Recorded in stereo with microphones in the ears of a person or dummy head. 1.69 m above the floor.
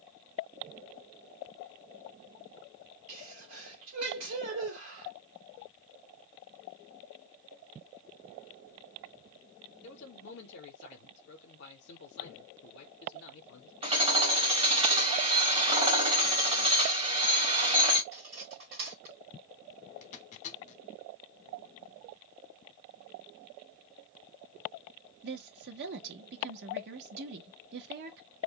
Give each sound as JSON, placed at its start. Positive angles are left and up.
{"t": 3.1, "sound": "a sneeze", "side_deg": -70, "distance_m": 1.3}
{"t": 9.8, "sound": "a man speaking", "side_deg": 65, "distance_m": 0.7}
{"t": 13.8, "sound": "hammering", "side_deg": -30, "distance_m": 1.0}
{"t": 18.1, "sound": "cutlery clinking", "side_deg": -60, "distance_m": 1.7}
{"t": 20.0, "sound": "a zipper", "side_deg": 40, "distance_m": 0.6}
{"t": 25.2, "sound": "a woman speaking", "side_deg": -55, "distance_m": 0.6}